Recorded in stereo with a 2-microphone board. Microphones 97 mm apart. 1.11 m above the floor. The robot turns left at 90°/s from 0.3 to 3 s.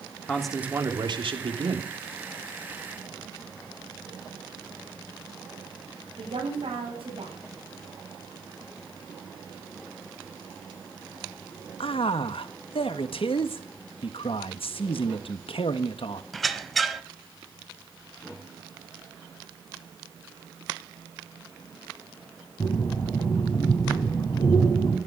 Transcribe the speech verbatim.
Constance wondered where she should begin. The Jungfrau to death. Ah, there it is, he cried, seizing it and carrying it off.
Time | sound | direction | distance
0.3 | a man speaking | 15° left | 3 m
6.2 | a woman speaking | 85° right | 8.5 m
11.8 | a man speaking | 75° left (ahead or behind) | 1.4 m
16.3 | a squeak | centre (ahead or behind) | 1.2 m
22.6 | breathing | 45° left (ahead or behind) | 5 m